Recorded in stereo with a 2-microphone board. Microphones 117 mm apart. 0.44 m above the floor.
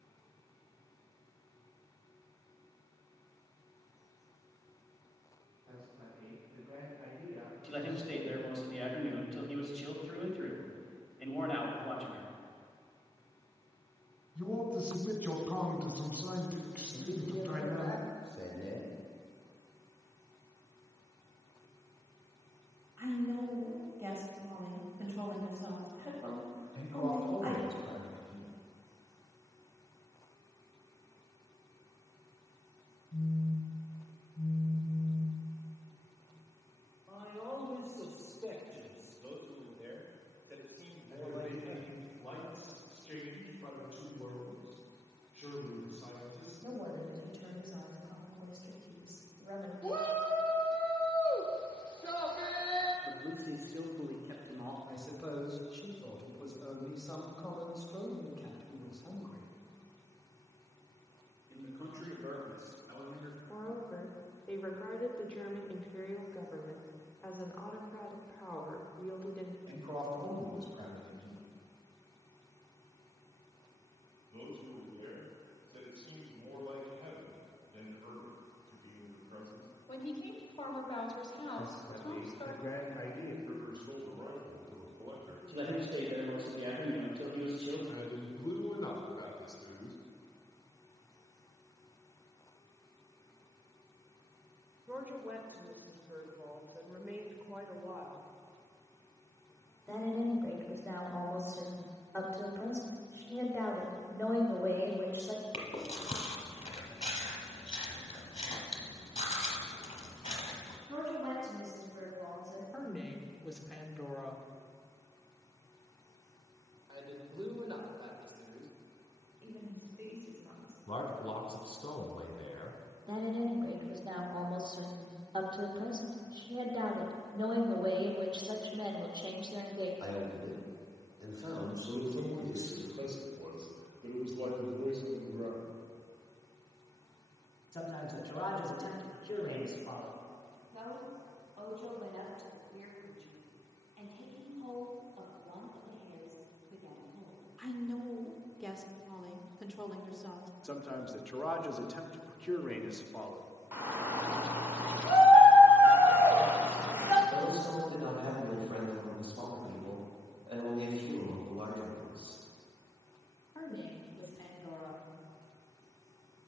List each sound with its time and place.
5.6 s a man speaking: 50° right (ahead or behind), 2.5 m; by 8.6 s 70° right (ahead or behind), 4 m
7.6 s a man speaking: centre (ahead or behind), 1.8 m
14.3 s a man speaking: 10° right (ahead or behind), 1.6 m
16.9 s a man speaking: 25° left (ahead or behind), 1.0 m
23.0 s a woman speaking: 20° right (ahead or behind), 2 m
26.8 s a man speaking: 35° left (ahead or behind), 1.3 m
33.1 s a phone buzzing: 30° left (ahead or behind), 0.8 m
37.1 s a man speaking: 20° right (ahead or behind), 1.4 m
39.2 s a man speaking: 15° right (ahead or behind), 1.5 m
41.1 s a man speaking: 5° left (ahead or behind), 2 m
46.6 s a woman speaking: 45° right (ahead or behind), 1.7 m
49.8 s a shout: 15° left (ahead or behind), 0.8 m
53.0 s a man speaking: 25° right (ahead or behind), 0.8 m
54.9 s a man speaking: 5° right (ahead or behind), 1.4 m
61.5 s a man speaking: 25° right (ahead or behind), 1.3 m
63.5 s a woman speaking: 10° left (ahead or behind), 0.8 m
69.7 s a man speaking: 45° right (ahead or behind), 1.8 m
74.3 s a man speaking: 60° right (ahead or behind), 2.5 m
79.9 s a woman speaking: 40° left (ahead or behind), 1.1 m
81.5 s a man speaking: 25° left (ahead or behind), 1.0 m
83.4 s a man speaking: 40° right (ahead or behind), 1.1 m
85.5 s a man speaking: 50° right (ahead or behind), 1.2 m
87.9 s a man speaking: 35° left (ahead or behind), 1.5 m
94.9 s a woman speaking: 15° right (ahead or behind), 1.1 m
99.9 s a woman speaking: 15° right (ahead or behind), 1.2 m
105.5 s chewing: 60° left (ahead or behind), 1.0 m
110.9 s a woman speaking: 30° right (ahead or behind), 3 m
112.7 s a woman speaking: 5° right (ahead or behind), 0.9 m
116.9 s a man speaking: 40° right (ahead or behind), 1.3 m
119.4 s a woman speaking: 20° right (ahead or behind), 1.9 m
120.9 s a man speaking: 45° left (ahead or behind), 1.0 m
123.1 s a woman speaking: 40° right (ahead or behind), 1.0 m
130.0 s a man speaking: 35° right (ahead or behind), 1.5 m
131.9 s a man speaking: 55° right (ahead or behind), 1.6 m
137.7 s a man speaking: 35° left (ahead or behind), 1.5 m
140.7 s a woman speaking: 65° right (ahead or behind), 2.5 m
147.6 s a woman speaking: 5° left (ahead or behind), 0.9 m
150.6 s a man speaking: 5° left (ahead or behind), 0.7 m
153.7 s a shout: 15° right (ahead or behind), 1.4 m
157.3 s a man speaking: 55° right (ahead or behind), 2.5 m
163.6 s a woman speaking: 25° left (ahead or behind), 1.3 m